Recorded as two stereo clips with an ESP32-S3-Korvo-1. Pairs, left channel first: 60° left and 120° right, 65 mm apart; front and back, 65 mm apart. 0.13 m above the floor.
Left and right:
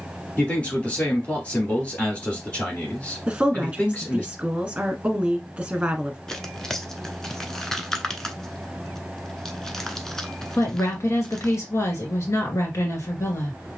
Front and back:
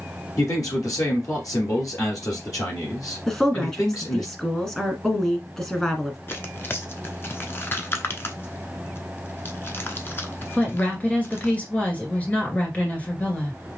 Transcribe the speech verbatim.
He thinks with the same thought symbols as does the Chinese. The full graduates of these schools are only the survival of... But rapid as the pace was, it was not rapid enough for Bella.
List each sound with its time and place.
0.4 s a man speaking: 5° right, 2.5 m
3.3 s a woman speaking: 70° right, 1.7 m
6.3 s tearing paper: 20° right, 0.9 m
10.6 s a woman speaking: 60° left, 2 m